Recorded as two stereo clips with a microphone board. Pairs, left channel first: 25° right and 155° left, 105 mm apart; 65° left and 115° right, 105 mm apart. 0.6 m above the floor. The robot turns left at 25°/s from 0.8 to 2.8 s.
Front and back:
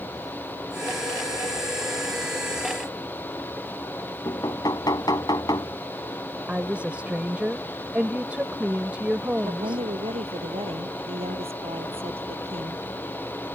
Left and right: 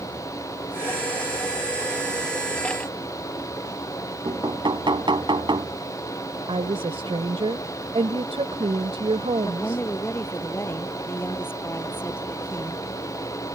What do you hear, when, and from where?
4.2 s knocking: 70° right
6.5 s a woman speaking: 125° right
9.4 s a woman speaking: 135° left